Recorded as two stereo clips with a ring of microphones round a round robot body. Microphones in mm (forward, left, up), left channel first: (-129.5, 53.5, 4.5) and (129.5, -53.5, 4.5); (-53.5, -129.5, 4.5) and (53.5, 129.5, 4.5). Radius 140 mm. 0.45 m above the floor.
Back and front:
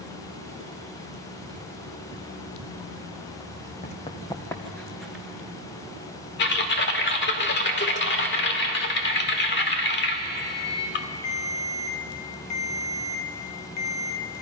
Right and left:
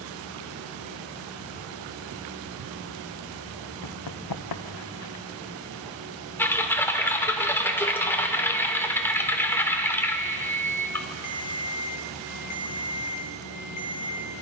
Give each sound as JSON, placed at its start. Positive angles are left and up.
{"t": 3.8, "sound": "running footsteps", "azimuth_deg": -140, "distance_m": 1.8}
{"t": 6.4, "sound": "typing on a keyboard", "azimuth_deg": 170, "distance_m": 1.4}
{"t": 11.2, "sound": "a ringtone", "azimuth_deg": -175, "distance_m": 3.0}